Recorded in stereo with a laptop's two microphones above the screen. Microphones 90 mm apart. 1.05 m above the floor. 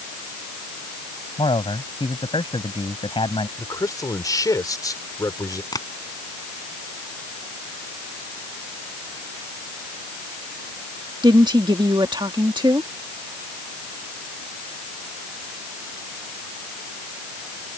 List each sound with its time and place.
1.4 s a man speaking: 75° left (ahead or behind)
3.6 s a man speaking: 45° left (ahead or behind)
5.7 s tapping: 45° left (ahead or behind)
11.2 s a woman speaking: 55° right (ahead or behind)